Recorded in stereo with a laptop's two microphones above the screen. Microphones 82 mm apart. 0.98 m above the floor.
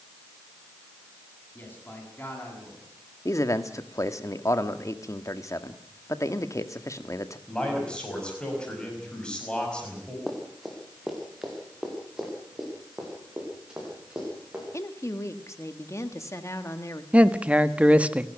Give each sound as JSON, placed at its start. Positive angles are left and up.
{"t": 1.6, "sound": "a man speaking", "side_deg": 25, "distance_m": 9.0}
{"t": 3.2, "sound": "a man speaking", "side_deg": 40, "distance_m": 1.6}
{"t": 7.5, "sound": "a man speaking", "side_deg": 10, "distance_m": 5.5}
{"t": 10.3, "sound": "running footsteps", "side_deg": 0, "distance_m": 3.0}
{"t": 14.7, "sound": "a woman speaking", "side_deg": 40, "distance_m": 1.4}
{"t": 17.1, "sound": "a man speaking", "side_deg": -15, "distance_m": 1.2}